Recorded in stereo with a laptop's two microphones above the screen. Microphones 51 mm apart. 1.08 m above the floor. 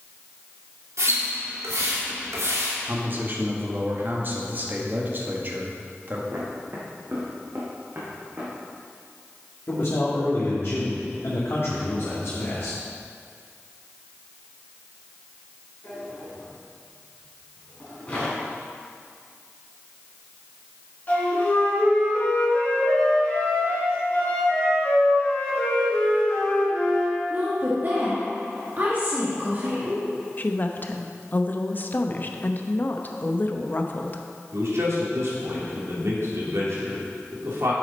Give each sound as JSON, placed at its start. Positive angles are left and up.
{"t": 1.0, "sound": "a splash", "side_deg": -70, "distance_m": 2.5}
{"t": 2.9, "sound": "a man speaking", "side_deg": -40, "distance_m": 1.8}
{"t": 6.3, "sound": "footsteps", "side_deg": -55, "distance_m": 3.0}
{"t": 9.7, "sound": "a man speaking", "side_deg": 55, "distance_m": 2.0}
{"t": 15.8, "sound": "a drawer", "side_deg": 25, "distance_m": 4.0}
{"t": 21.1, "sound": "a flute", "side_deg": 35, "distance_m": 3.5}
{"t": 27.3, "sound": "a woman speaking", "side_deg": -45, "distance_m": 1.7}
{"t": 30.4, "sound": "a woman speaking", "side_deg": 40, "distance_m": 0.9}
{"t": 34.5, "sound": "a man speaking", "side_deg": -70, "distance_m": 3.0}